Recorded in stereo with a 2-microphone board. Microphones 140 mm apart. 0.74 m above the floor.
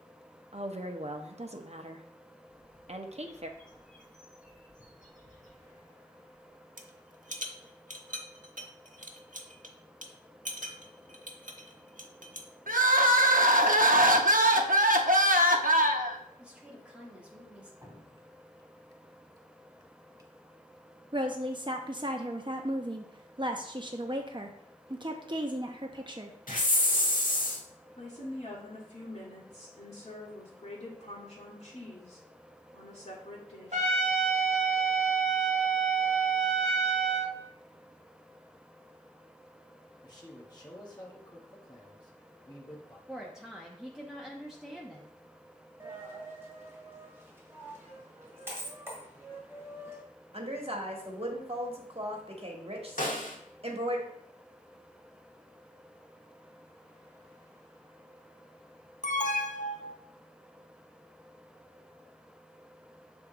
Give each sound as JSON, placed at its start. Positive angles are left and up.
{"t": 0.5, "sound": "a woman speaking", "side_deg": -50, "distance_m": 0.7}
{"t": 2.5, "sound": "a bird", "side_deg": 65, "distance_m": 1.3}
{"t": 6.8, "sound": "a rattle", "side_deg": -70, "distance_m": 0.9}
{"t": 12.7, "sound": "crying", "side_deg": -80, "distance_m": 0.7}
{"t": 16.4, "sound": "a woman speaking", "side_deg": -10, "distance_m": 1.8}
{"t": 17.8, "sound": "dripping", "side_deg": -25, "distance_m": 0.9}
{"t": 21.1, "sound": "a woman speaking", "side_deg": -35, "distance_m": 0.5}
{"t": 26.5, "sound": "a hiss", "side_deg": 75, "distance_m": 1.4}
{"t": 28.0, "sound": "a woman speaking", "side_deg": 50, "distance_m": 1.8}
{"t": 33.7, "sound": "a trumpet", "side_deg": -55, "distance_m": 1.0}
{"t": 40.0, "sound": "a man speaking", "side_deg": 30, "distance_m": 1.2}
{"t": 43.1, "sound": "a woman speaking", "side_deg": -5, "distance_m": 0.7}
{"t": 45.8, "sound": "a dropped coin", "side_deg": -15, "distance_m": 2.0}
{"t": 50.3, "sound": "a woman speaking", "side_deg": -45, "distance_m": 1.3}
{"t": 53.0, "sound": "a snare drum", "side_deg": 70, "distance_m": 1.5}
{"t": 59.0, "sound": "an alarm", "side_deg": 60, "distance_m": 0.6}